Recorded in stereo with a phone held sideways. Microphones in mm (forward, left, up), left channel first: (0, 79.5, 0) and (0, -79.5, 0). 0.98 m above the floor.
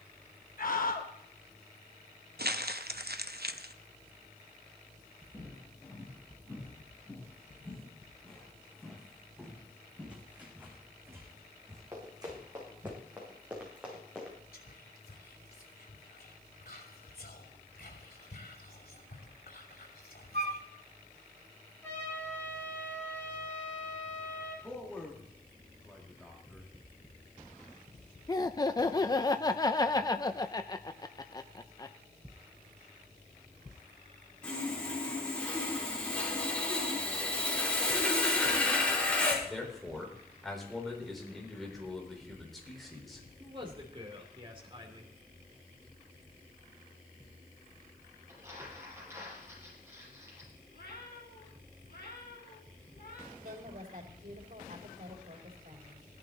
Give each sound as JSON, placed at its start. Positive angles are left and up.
{"t": 0.6, "sound": "a scream", "side_deg": 60, "distance_m": 0.9}
{"t": 2.4, "sound": "crumpling", "side_deg": -80, "distance_m": 0.6}
{"t": 5.3, "sound": "footsteps", "side_deg": 15, "distance_m": 5.5}
{"t": 11.9, "sound": "running footsteps", "side_deg": -20, "distance_m": 7.0}
{"t": 14.5, "sound": "whispering", "side_deg": 70, "distance_m": 3.0}
{"t": 20.3, "sound": "a flute", "side_deg": -85, "distance_m": 0.9}
{"t": 21.8, "sound": "a trumpet", "side_deg": 15, "distance_m": 8.5}
{"t": 24.6, "sound": "a man speaking", "side_deg": 10, "distance_m": 1.9}
{"t": 28.3, "sound": "laughter", "side_deg": 25, "distance_m": 0.5}
{"t": 34.4, "sound": "sawing", "side_deg": 5, "distance_m": 3.5}
{"t": 39.4, "sound": "a man speaking", "side_deg": 0, "distance_m": 4.0}
{"t": 43.4, "sound": "a man speaking", "side_deg": -30, "distance_m": 2.0}
{"t": 48.3, "sound": "crumpling", "side_deg": -15, "distance_m": 7.5}
{"t": 50.7, "sound": "a cat meowing", "side_deg": 85, "distance_m": 5.0}
{"t": 53.4, "sound": "a woman speaking", "side_deg": -65, "distance_m": 3.5}